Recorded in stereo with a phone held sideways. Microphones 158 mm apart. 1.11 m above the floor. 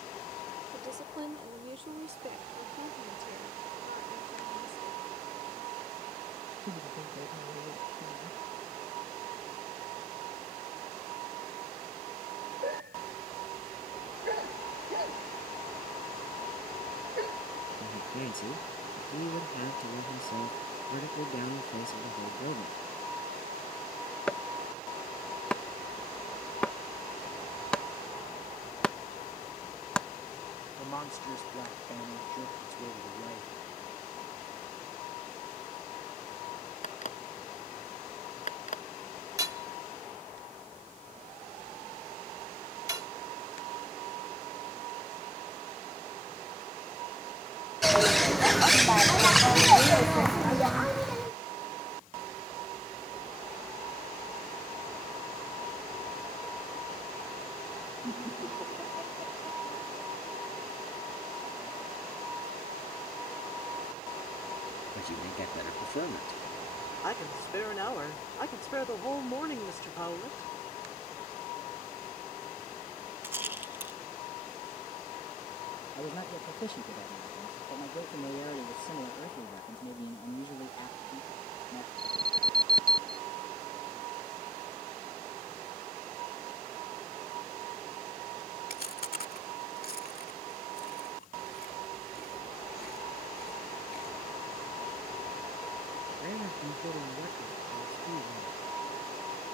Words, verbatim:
The discipline and the mutual respect were complementary, not antagonistic. Fancy, he would have to let himself vertically down the face of the whole building. The monstrous black banner jerked its way to the right. But you may get better preferment. I can spare an hour. I can spare the whole morning, Mister Powlett. I was not yet proficient with that weapons, but my great familiarity with similar earthly weapons made me an unusually apt people. I have been getting records for speed.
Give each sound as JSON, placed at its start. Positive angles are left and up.
{"t": 0.7, "sound": "a woman speaking", "side_deg": -25}
{"t": 6.7, "sound": "a woman speaking", "side_deg": -60}
{"t": 12.6, "sound": "a dog barking", "side_deg": -85}
{"t": 17.8, "sound": "a man speaking", "side_deg": 60}
{"t": 24.3, "sound": "chopping", "side_deg": 5}
{"t": 30.8, "sound": "a man speaking", "side_deg": 20}
{"t": 36.8, "sound": "an alarm clock", "side_deg": 50}
{"t": 39.4, "sound": "hammering", "side_deg": -20}
{"t": 47.8, "sound": "a bird", "side_deg": 0}
{"t": 58.0, "sound": "laughter", "side_deg": -5}
{"t": 65.0, "sound": "a man speaking", "side_deg": 80}
{"t": 67.0, "sound": "a woman speaking", "side_deg": 20}
{"t": 73.2, "sound": "a rattle", "side_deg": -15}
{"t": 76.0, "sound": "a man speaking", "side_deg": 30}
{"t": 82.0, "sound": "an alarm", "side_deg": -70}
{"t": 88.7, "sound": "chewing", "side_deg": 70}
{"t": 96.2, "sound": "a man speaking", "side_deg": -80}